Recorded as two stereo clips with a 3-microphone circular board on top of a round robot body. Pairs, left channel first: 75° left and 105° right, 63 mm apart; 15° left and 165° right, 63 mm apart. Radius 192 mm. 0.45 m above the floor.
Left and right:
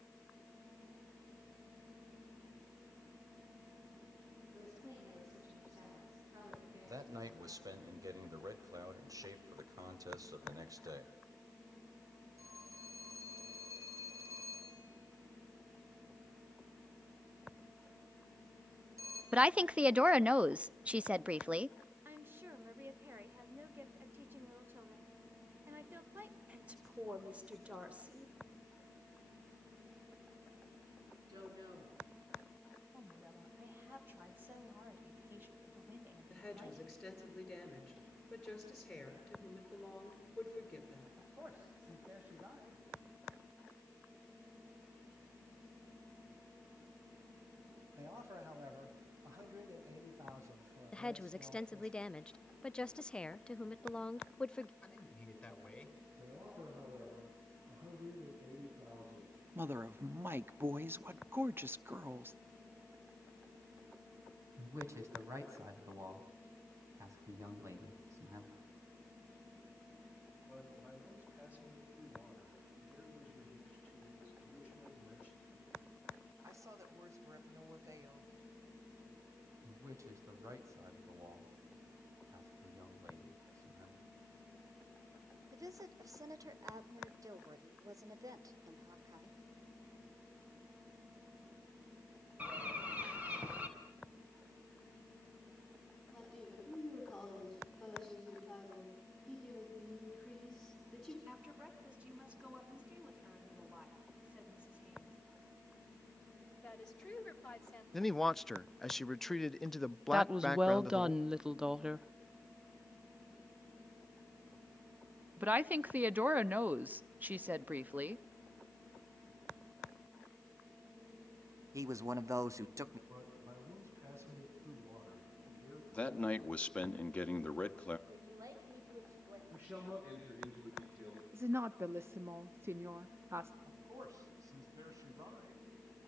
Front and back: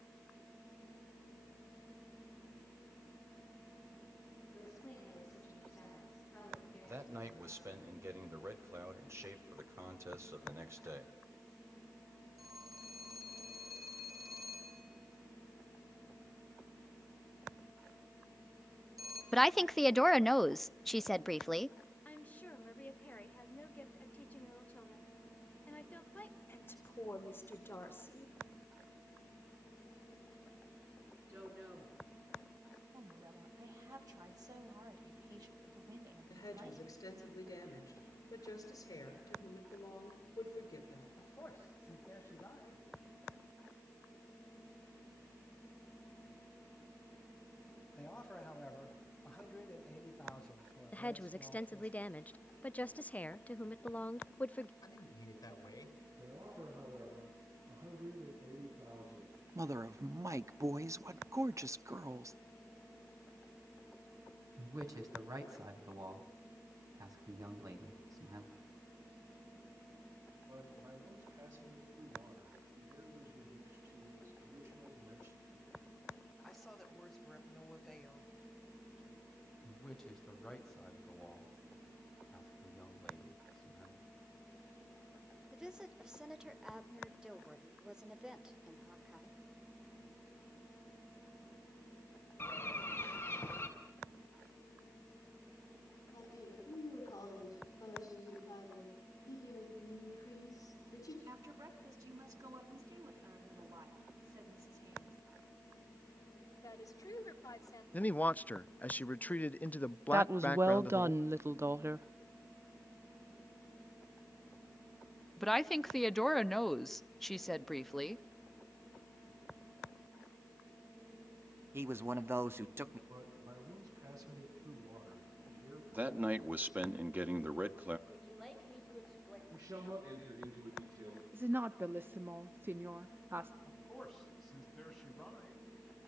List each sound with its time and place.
4.5 s a woman speaking: 65° right, 8.5 m
6.8 s a man speaking: 125° right, 3 m
12.4 s a phone ringing: 140° right, 6.5 m
19.3 s a woman speaking: 70° right, 0.8 m
22.1 s a woman speaking: 50° right, 2.5 m
26.5 s a woman speaking: 40° right, 3 m
31.3 s a woman speaking: 115° right, 9.5 m
32.9 s a woman speaking: 165° right, 5 m
36.3 s a woman speaking: 15° right, 9.5 m
41.2 s a man speaking: 45° right, 4.5 m
48.0 s a man speaking: 65° right, 4.5 m
50.9 s a woman speaking: 20° left, 0.8 m
54.8 s a man speaking: 5° right, 5.5 m
56.2 s a man speaking: 145° right, 9 m
59.5 s a woman speaking: 150° right, 1.0 m
64.6 s a man speaking: 145° right, 5.5 m
70.5 s a man speaking: straight behind, 5 m
76.4 s a woman speaking: 75° right, 4 m
79.6 s a man speaking: 70° right, 4.5 m
85.5 s a woman speaking: 85° right, 2 m
92.4 s a bird: 40° right, 5 m
96.1 s a woman speaking: 10° right, 5.5 m
101.3 s a woman speaking: straight behind, 5.5 m
106.6 s a woman speaking: 5° right, 3.5 m
107.9 s a man speaking: 5° right, 0.7 m
110.1 s a woman speaking: straight behind, 1.0 m
115.4 s a woman speaking: 70° right, 1.0 m
121.7 s a man speaking: 125° right, 1.3 m
123.1 s a man speaking: 150° right, 6.5 m
125.9 s a man speaking: 140° left, 1.5 m
128.1 s a man speaking: 75° right, 3.5 m
129.5 s a man speaking: 160° right, 7 m
131.3 s a woman speaking: 130° right, 1.0 m
133.7 s a man speaking: 75° right, 5 m